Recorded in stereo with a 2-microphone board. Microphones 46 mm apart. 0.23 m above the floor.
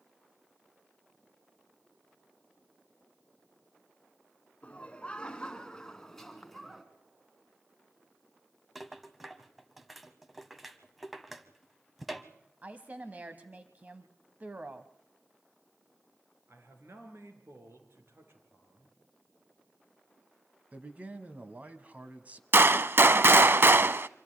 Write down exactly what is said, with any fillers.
I sent him there to make him thorough. I have now made bold to touch upon. They began in a light-hearted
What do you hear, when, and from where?
4.6 s laughter: 30° left (ahead or behind), 2.5 m; by 6.8 s centre (ahead or behind), 2.5 m
8.8 s a rattle: centre (ahead or behind), 1.2 m
12.6 s a woman speaking: 35° right (ahead or behind), 1.1 m
16.5 s a man speaking: 70° right (ahead or behind), 4 m
20.7 s a man speaking: 35° right (ahead or behind), 1.6 m
22.5 s a gunshot: 55° right (ahead or behind), 0.6 m